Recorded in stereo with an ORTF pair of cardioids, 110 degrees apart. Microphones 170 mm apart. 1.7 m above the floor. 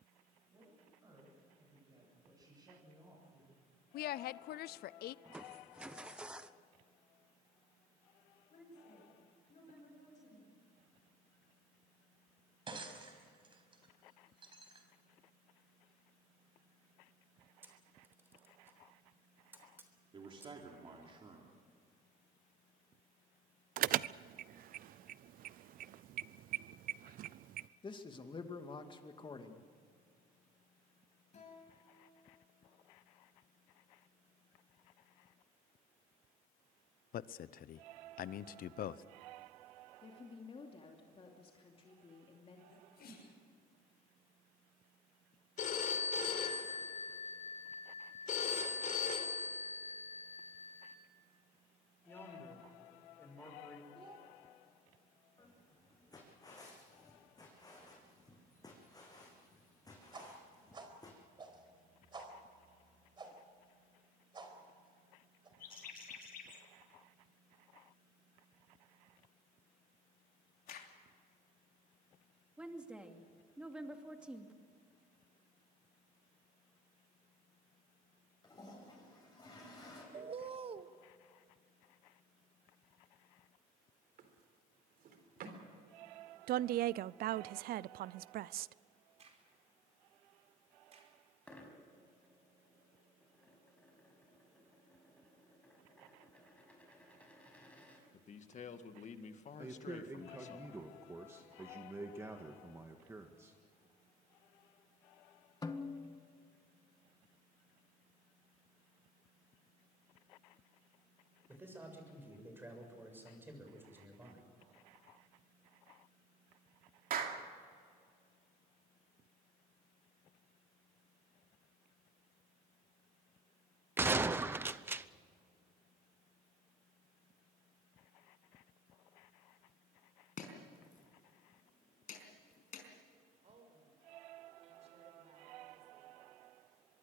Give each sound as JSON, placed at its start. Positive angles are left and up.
{"t": 0.5, "sound": "a woman speaking", "azimuth_deg": -20, "distance_m": 9.0}
{"t": 3.9, "sound": "a woman speaking", "azimuth_deg": 65, "distance_m": 0.6}
{"t": 5.2, "sound": "crushing", "azimuth_deg": -5, "distance_m": 0.9}
{"t": 8.5, "sound": "a woman speaking", "azimuth_deg": 45, "distance_m": 9.5}
{"t": 12.7, "sound": "breaking glass", "azimuth_deg": -30, "distance_m": 4.5}
{"t": 17.6, "sound": "a camera shutter", "azimuth_deg": -15, "distance_m": 3.5}
{"t": 20.1, "sound": "a man speaking", "azimuth_deg": -30, "distance_m": 3.0}
{"t": 23.8, "sound": "an alarm", "azimuth_deg": -55, "distance_m": 0.6}
{"t": 27.8, "sound": "a man speaking", "azimuth_deg": 30, "distance_m": 2.5}
{"t": 31.3, "sound": "a guitar", "azimuth_deg": 40, "distance_m": 7.0}
{"t": 37.1, "sound": "a man speaking", "azimuth_deg": 55, "distance_m": 0.8}
{"t": 40.0, "sound": "a woman speaking", "azimuth_deg": 35, "distance_m": 2.5}
{"t": 42.7, "sound": "a sneeze", "azimuth_deg": 65, "distance_m": 7.0}
{"t": 45.6, "sound": "a phone ringing", "azimuth_deg": 50, "distance_m": 3.5}
{"t": 52.0, "sound": "a man speaking", "azimuth_deg": 15, "distance_m": 5.5}
{"t": 54.0, "sound": "a child speaking", "azimuth_deg": -30, "distance_m": 3.0}
{"t": 55.4, "sound": "footsteps", "azimuth_deg": 20, "distance_m": 6.0}
{"t": 60.1, "sound": "a whoosh", "azimuth_deg": -30, "distance_m": 4.0}
{"t": 65.6, "sound": "a bird", "azimuth_deg": 55, "distance_m": 7.5}
{"t": 70.7, "sound": "a crack", "azimuth_deg": 60, "distance_m": 3.0}
{"t": 72.6, "sound": "a woman speaking", "azimuth_deg": -5, "distance_m": 2.5}
{"t": 78.4, "sound": "a toilet flushing", "azimuth_deg": 20, "distance_m": 10.0}
{"t": 80.1, "sound": "a bird", "azimuth_deg": -35, "distance_m": 1.1}
{"t": 84.2, "sound": "a drawer", "azimuth_deg": -65, "distance_m": 3.5}
{"t": 86.5, "sound": "a woman speaking", "azimuth_deg": -60, "distance_m": 0.5}
{"t": 89.2, "sound": "a crack", "azimuth_deg": -40, "distance_m": 4.5}
{"t": 91.5, "sound": "a dropped coin", "azimuth_deg": 5, "distance_m": 6.0}
{"t": 98.1, "sound": "a man speaking", "azimuth_deg": 45, "distance_m": 1.9}
{"t": 99.6, "sound": "a man speaking", "azimuth_deg": -15, "distance_m": 1.8}
{"t": 105.6, "sound": "a snare drum", "azimuth_deg": 20, "distance_m": 1.6}
{"t": 111.5, "sound": "a man speaking", "azimuth_deg": -10, "distance_m": 7.0}
{"t": 117.1, "sound": "a clap", "azimuth_deg": -60, "distance_m": 2.5}
{"t": 124.0, "sound": "a gunshot", "azimuth_deg": -15, "distance_m": 0.8}
{"t": 130.4, "sound": "chopping", "azimuth_deg": 50, "distance_m": 5.0}
{"t": 133.4, "sound": "a woman speaking", "azimuth_deg": -40, "distance_m": 7.0}